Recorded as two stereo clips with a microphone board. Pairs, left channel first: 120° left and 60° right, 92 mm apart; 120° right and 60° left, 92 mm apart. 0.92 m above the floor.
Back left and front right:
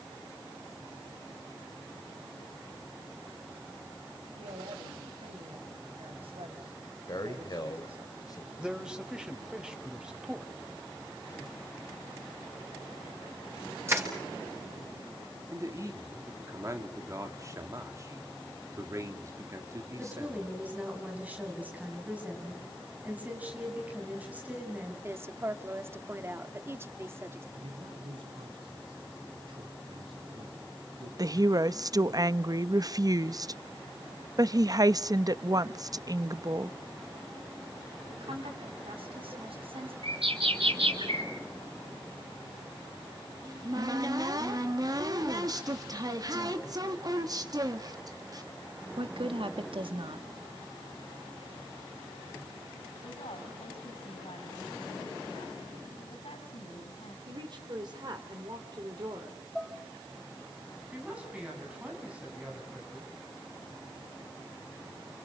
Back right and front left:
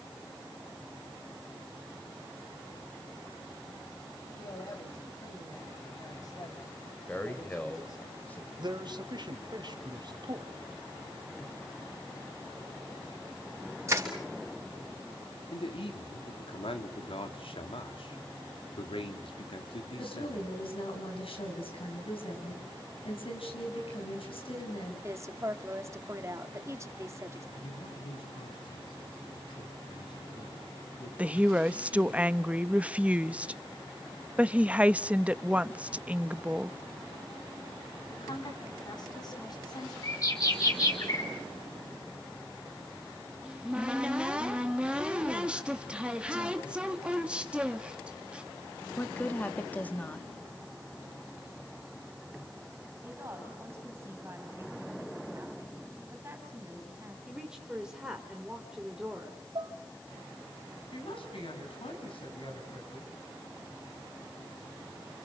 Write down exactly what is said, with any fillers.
Berry Hills. There is sufficient fish for this port. In the evening, at the command of the god Shamash, the rains began to descend. The woman is not one to show this kind of resentment, and since she had become interested in men, it is superfluous to point out that each of these subjects. The hero, still angry, refused, but he hastened at once to Ingeborg. What good habit does not? He reached for his hat and walked to the door. He must be under twenty, said the other quickly.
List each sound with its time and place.
4.4 s a man speaking: 70° right, 5 m
7.1 s a man speaking: 165° left, 3.5 m
8.6 s a man speaking: 20° left, 3.5 m
13.9 s crushing: straight ahead, 6 m
15.5 s a man speaking: 115° right, 2.5 m
20.0 s a woman speaking: 135° right, 7.5 m
25.0 s a woman speaking: 5° left, 2.0 m
27.6 s a man speaking: 90° right, 8 m
31.2 s a woman speaking: 15° right, 0.7 m
38.1 s a woman speaking: 75° right, 8.5 m
40.0 s a bird: 65° right, 4.5 m
43.4 s a cupboard door: 15° right, 1.9 m
49.0 s a woman speaking: 45° right, 1.9 m
53.0 s a woman speaking: 125° left, 7.5 m
57.3 s a woman speaking: 20° right, 3 m
59.5 s dishes clattering: 30° left, 1.7 m
60.9 s a woman speaking: 135° right, 8 m